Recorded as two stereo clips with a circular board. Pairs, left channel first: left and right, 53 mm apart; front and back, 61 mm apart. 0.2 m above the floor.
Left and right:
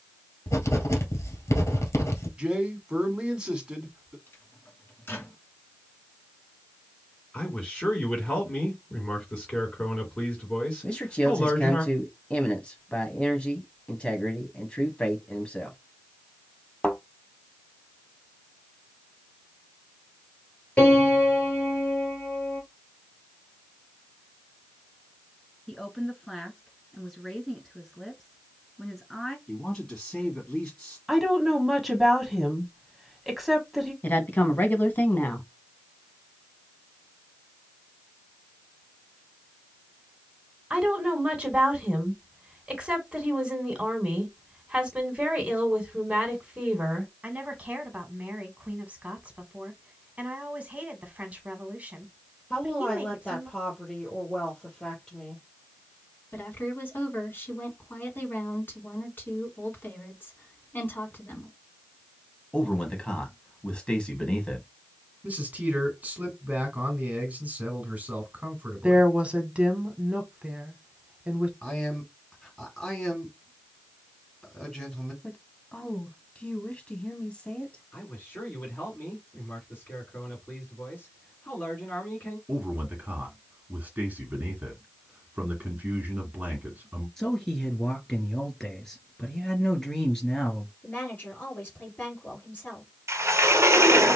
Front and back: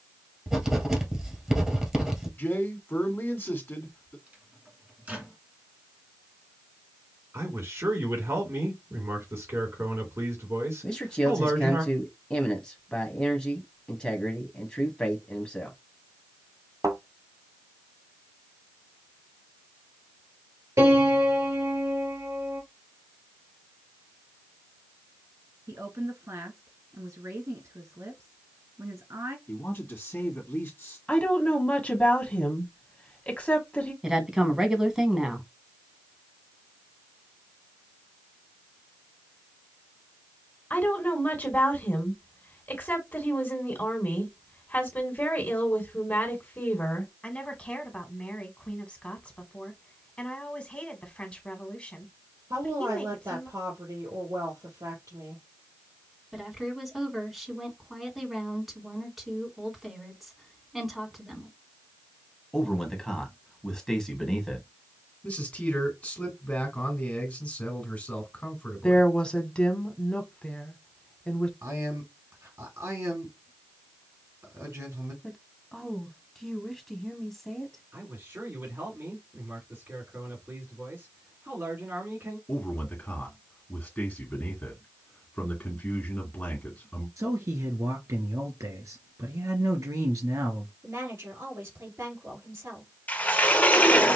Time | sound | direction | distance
0.5 | writing | 100° left | 1.8 m
2.4 | a man speaking | 30° right | 1.5 m
4.3 | a microwave | 120° left | 1.7 m
7.3 | a man speaking | 150° left | 2.5 m
10.8 | a man speaking | 60° left | 1.1 m
16.8 | a thud | 160° left | 1.4 m
20.8 | a piano | 150° left | 3.5 m
25.7 | a woman speaking | 175° left | 2 m
29.5 | a woman speaking | 20° left | 1.7 m
31.1 | a woman speaking | 10° right | 1.3 m
34.0 | a woman speaking | 105° left | 1.2 m
40.7 | a woman speaking | 30° right | 1.9 m
47.2 | a woman speaking | 60° right | 1.2 m
52.5 | a woman speaking | 165° left | 4 m
56.3 | a woman speaking | 90° left | 2 m
62.5 | a man speaking | 65° left | 1.3 m
65.2 | a man speaking | 50° right | 2 m
68.8 | a woman speaking | 60° right | 1.1 m
71.6 | a man speaking | 165° left | 3 m
75.2 | a woman speaking | 80° left | 1.1 m
77.9 | a man speaking | 130° left | 3 m
82.5 | a man speaking | 60° right | 1.8 m
87.2 | a man speaking | 165° left | 3 m
90.8 | a woman speaking | 150° left | 4 m
93.1 | a sliding door | 65° right | 0.8 m